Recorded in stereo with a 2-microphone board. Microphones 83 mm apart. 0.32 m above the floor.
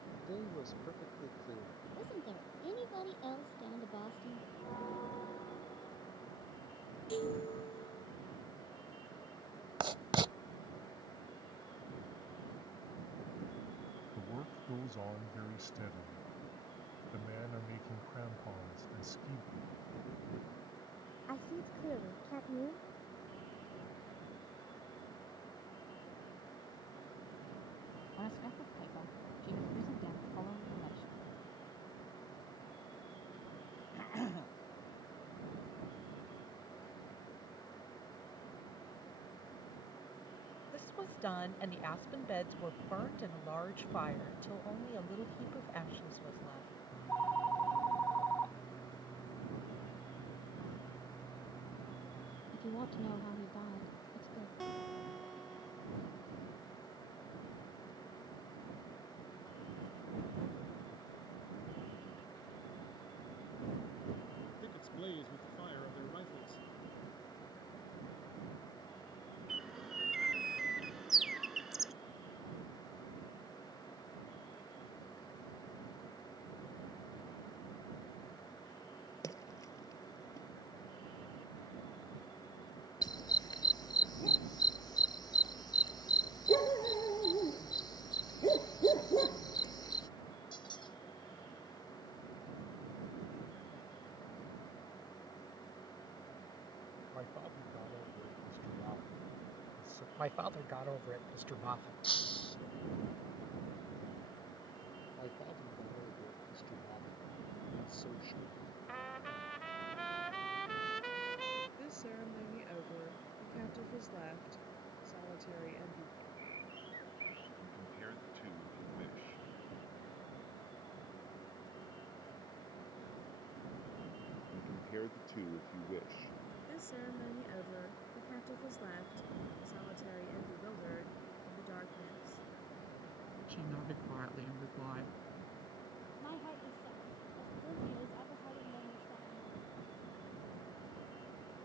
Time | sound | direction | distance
0.2 | a man speaking | 45° left (ahead or behind) | ?
1.9 | a woman speaking | 75° left (ahead or behind) | ?
4.6 | a bell | 55° left (ahead or behind) | ?
7.1 | a chime | 75° left (ahead or behind) | ?
9.8 | writing | 60° right (ahead or behind) | ?
14.2 | a man speaking | 40° right (ahead or behind) | ?
21.3 | a woman speaking | 15° left (ahead or behind) | ?
28.2 | a woman speaking | 60° left (ahead or behind) | ?
33.9 | a cough | 35° left (ahead or behind) | ?
40.7 | a woman speaking | 20° left (ahead or behind) | ?
46.9 | a phone ringing | 20° left (ahead or behind) | ?
52.5 | a woman speaking | 85° left | ?
54.6 | a guitar | centre (ahead or behind) | ?
64.6 | a man speaking | 75° left (ahead or behind) | ?
69.5 | a bird | 5° right (ahead or behind) | ?
79.2 | a splash | 40° left (ahead or behind) | ?
83.0 | a dog barking | 50° left (ahead or behind) | ?
90.5 | a squeak | 60° left (ahead or behind) | ?
97.1 | a man speaking | 25° right (ahead or behind) | ?
100.2 | a man speaking | 20° right (ahead or behind) | ?
102.0 | breaking glass | 85° left | ?
105.2 | a man speaking | 75° left (ahead or behind) | ?
108.9 | a trumpet | 5° left (ahead or behind) | ?
111.8 | a woman speaking | 10° right (ahead or behind) | ?
116.2 | a bird | 65° left (ahead or behind) | ?
117.6 | a man speaking | 20° right (ahead or behind) | ?
124.5 | a man speaking | 45° left (ahead or behind) | ?
126.7 | a woman speaking | 25° left (ahead or behind) | ?
133.5 | a woman speaking | 15° right (ahead or behind) | ?
136.2 | a woman speaking | 30° left (ahead or behind) | ?